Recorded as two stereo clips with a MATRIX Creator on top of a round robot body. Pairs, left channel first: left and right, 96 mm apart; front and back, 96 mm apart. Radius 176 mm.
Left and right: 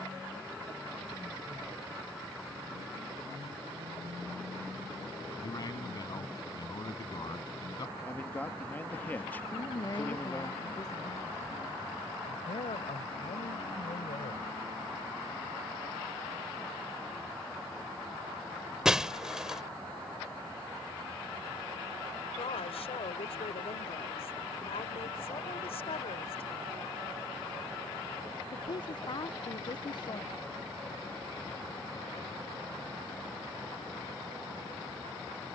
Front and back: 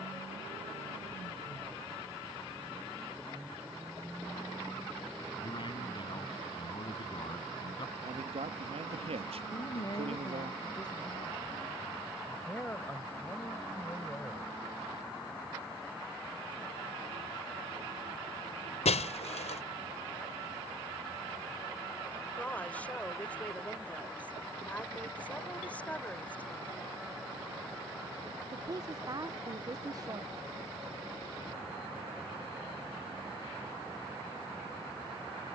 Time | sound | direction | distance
5.4 | a man speaking | 40° left | ?
8.0 | a man speaking | 165° left | ?
9.5 | a woman speaking | 45° left | ?
12.2 | a man speaking | 70° left | ?
18.9 | breaking glass | 5° right | ?
22.4 | a woman speaking | 75° left | ?
28.5 | a woman speaking | 130° left | ?